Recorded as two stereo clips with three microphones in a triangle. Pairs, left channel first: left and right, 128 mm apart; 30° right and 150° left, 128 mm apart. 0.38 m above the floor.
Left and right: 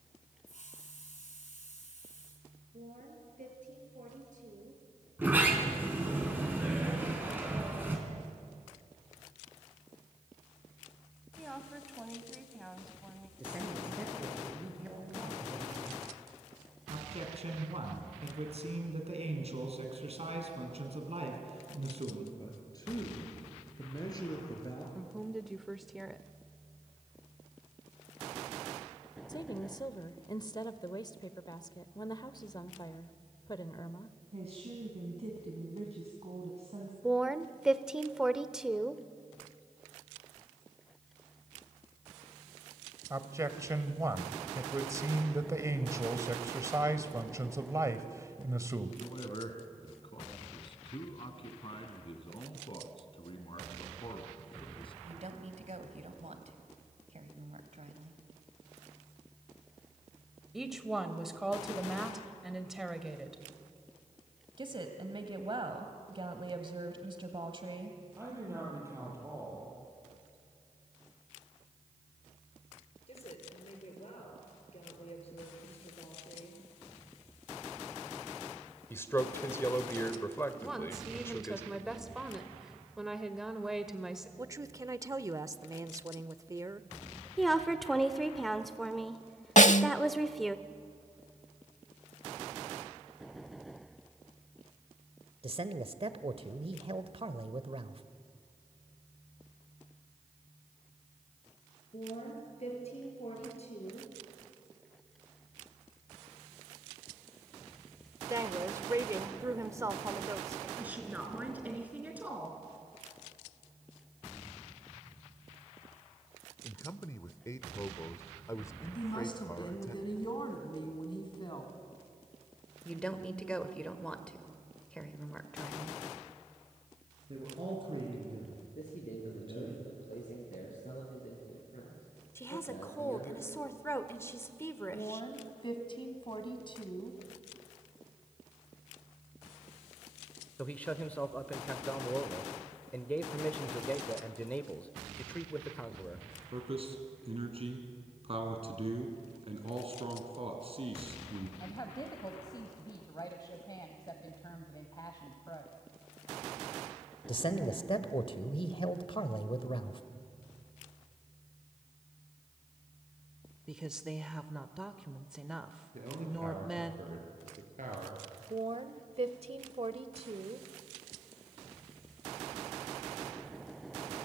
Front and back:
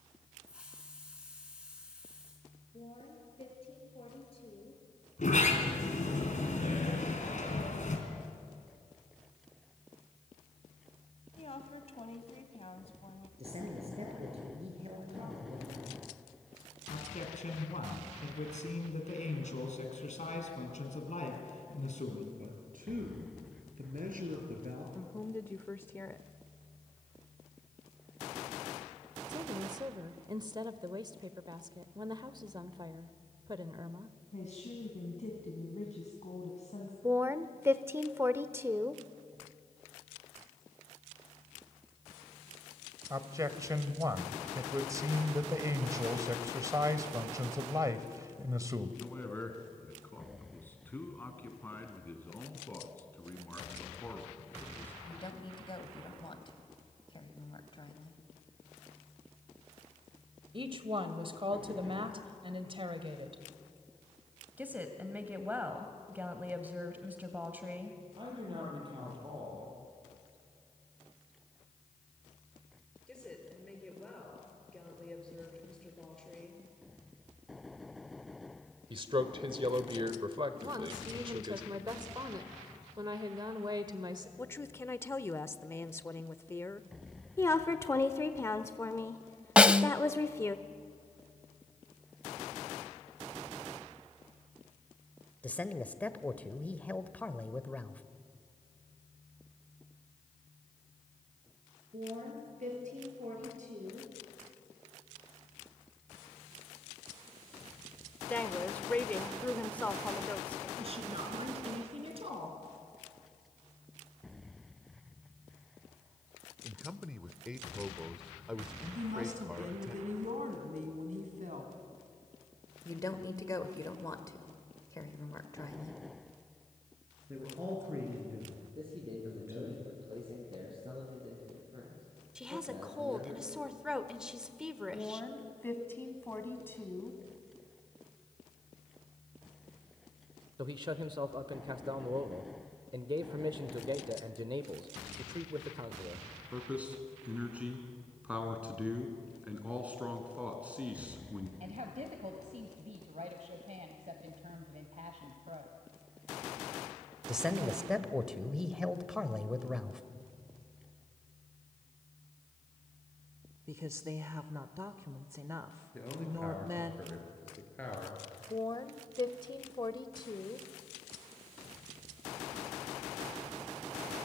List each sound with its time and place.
0.5 s a hiss: 65° left, 4.5 m
2.7 s a woman speaking: 75° right, 6.5 m
5.2 s a sliding door: 15° right, 4.5 m
11.4 s a woman speaking: straight ahead, 2.5 m
13.4 s a man speaking: 170° right, 7 m
16.9 s a man speaking: 55° right, 4.5 m
22.4 s a man speaking: 150° left, 5.5 m
24.9 s a woman speaking: straight ahead, 0.8 m
29.3 s a woman speaking: 120° left, 1.0 m
34.3 s a woman speaking: 55° right, 3.5 m
37.0 s a woman speaking: 170° right, 1.0 m
43.1 s a man speaking: 150° right, 1.6 m
49.0 s a man speaking: 45° left, 3.5 m
55.0 s a woman speaking: 75° right, 2.5 m
60.5 s a woman speaking: 175° right, 2 m
64.6 s a woman speaking: 135° right, 1.8 m
68.2 s a man speaking: 155° right, 9.5 m
73.1 s a woman speaking: 55° left, 6.5 m
78.9 s a man speaking: 150° left, 1.6 m
80.6 s a woman speaking: 175° right, 1.3 m
84.4 s a woman speaking: 70° right, 0.9 m
87.4 s a woman speaking: 5° left, 0.9 m
89.6 s a snare drum: 70° left, 0.6 m
95.4 s a man speaking: 105° right, 1.3 m
101.9 s a woman speaking: 125° left, 8 m
108.3 s a woman speaking: 90° right, 1.1 m
110.8 s a woman speaking: 165° right, 4 m
116.6 s a man speaking: 75° left, 0.8 m
119.0 s a woman speaking: 140° left, 3.5 m
122.8 s a woman speaking: 15° left, 1.6 m
127.3 s a man speaking: 140° right, 8 m
128.8 s a man speaking: 100° left, 6 m
132.3 s a woman speaking: 75° left, 1.5 m
134.9 s a woman speaking: 40° left, 3 m
140.6 s a man speaking: 160° left, 0.9 m
146.5 s a man speaking: 130° right, 3.5 m
151.6 s a woman speaking: 145° left, 1.7 m
157.3 s a man speaking: 65° left, 1.6 m
163.7 s a woman speaking: 170° right, 0.9 m
165.9 s a man speaking: 110° right, 6.5 m
168.5 s a woman speaking: 75° right, 1.3 m